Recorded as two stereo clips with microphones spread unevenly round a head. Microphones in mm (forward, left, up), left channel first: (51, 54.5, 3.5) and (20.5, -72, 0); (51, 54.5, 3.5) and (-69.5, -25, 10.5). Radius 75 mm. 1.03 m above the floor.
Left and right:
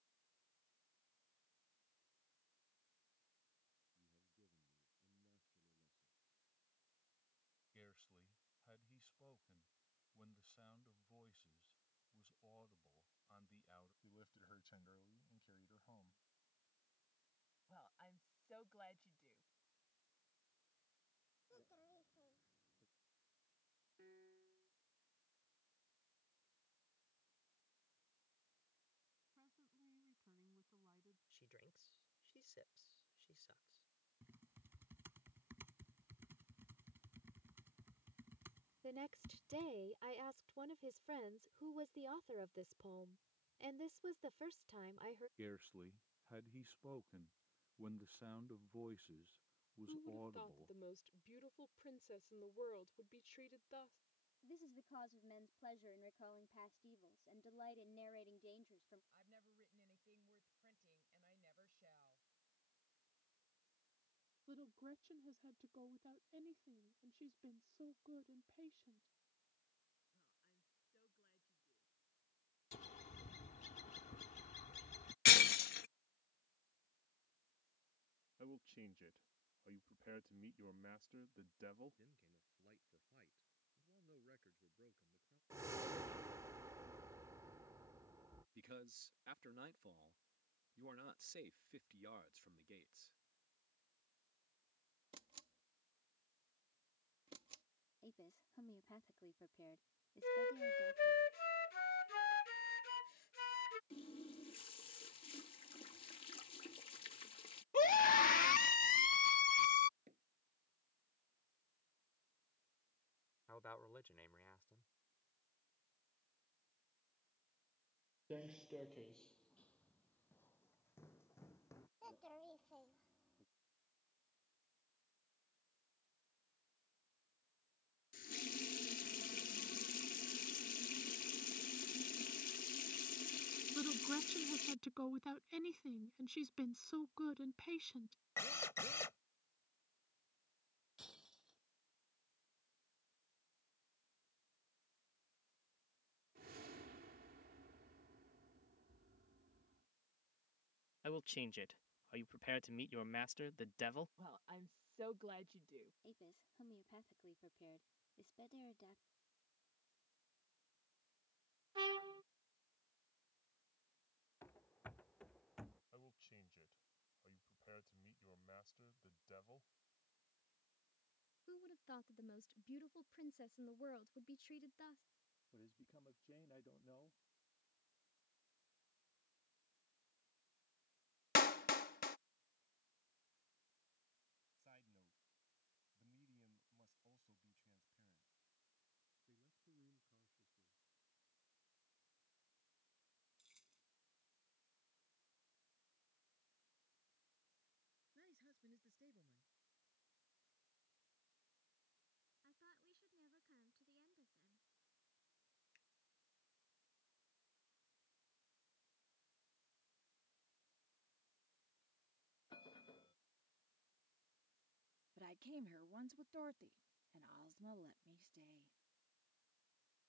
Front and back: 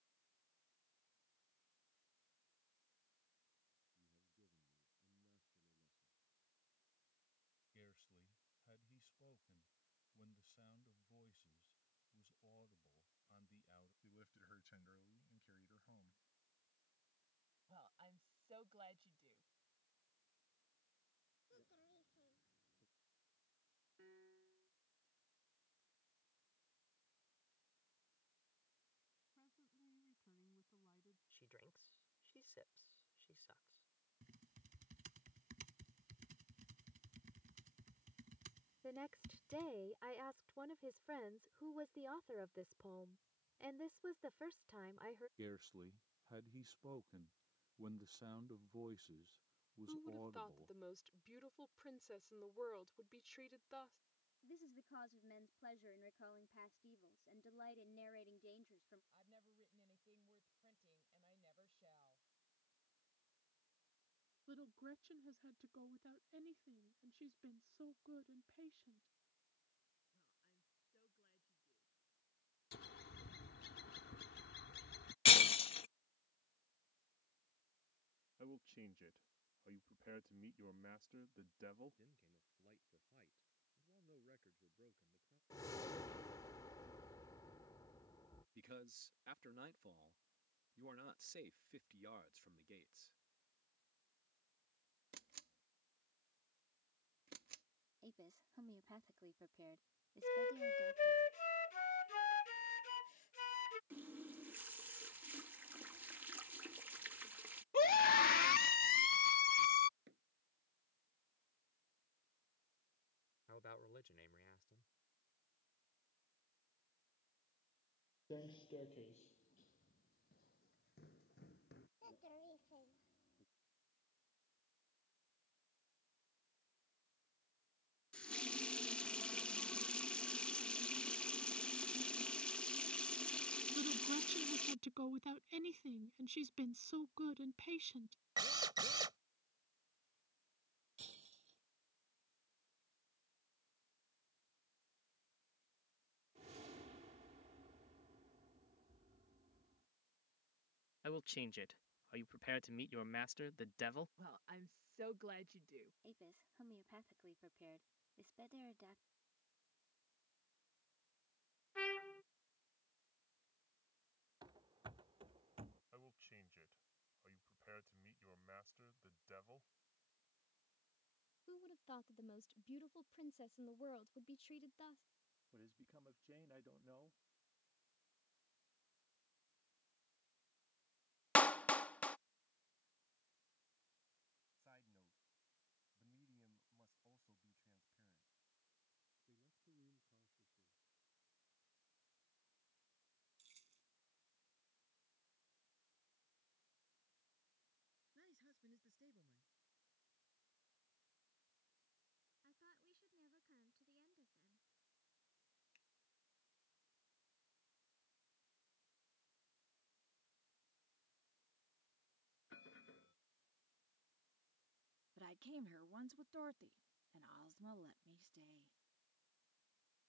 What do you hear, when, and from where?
4.0 s a man speaking: 135° right
7.7 s a man speaking: 5° right
14.0 s a man speaking: 25° left
17.7 s a woman speaking: 160° left
21.5 s a child speaking: 5° left
24.0 s a piano: 135° right
29.4 s a woman speaking: 40° right
31.3 s a man speaking: 110° left
34.2 s typing on a keyboard: straight behind
38.8 s a woman speaking: 65° right
45.4 s a man speaking: 150° right
49.9 s a woman speaking: 125° left
54.4 s a woman speaking: 40° left
59.1 s a woman speaking: 90° right
64.5 s a woman speaking: 155° right
70.1 s a woman speaking: 65° left
72.7 s a bird: 45° left
75.2 s breaking glass: 85° left
78.4 s a man speaking: 115° right
82.0 s a man speaking: 100° right
85.5 s a whoosh: 35° right
88.5 s a man speaking: 115° right
95.1 s a camera shutter: 160° right
98.0 s a woman speaking: 145° left
100.2 s a flute: 70° left
103.9 s a running tap: 135° left
107.7 s a scream: 60° left
110.1 s hammering: 150° right
113.5 s a man speaking: straight ahead
118.3 s footsteps: 25° right; by 121.9 s 10° left
122.0 s a child speaking: 10° right
128.1 s a running tap: 115° left
133.8 s a woman speaking: 170° left
138.4 s a drill: 150° left
141.0 s breaking glass: 170° left
146.3 s a whoosh: 95° right
151.0 s a man speaking: 50° left
154.2 s a woman speaking: 155° right
156.0 s a woman speaking: 135° left
161.8 s a trumpet: 50° right
164.4 s running footsteps: 150° left; by 165.8 s 170° left
165.9 s a man speaking: 140° left
171.5 s a woman speaking: 80° left
175.5 s a man speaking: 140° left
181.3 s a clap: 115° left
184.6 s a man speaking: 70° right
189.3 s a man speaking: 95° right
193.4 s keys jangling: 170° left
198.2 s a man speaking: 130° right
202.4 s a woman speaking: 110° right
205.8 s a finger snap: 80° left
212.5 s a bell: 25° left
215.2 s a woman speaking: 140° right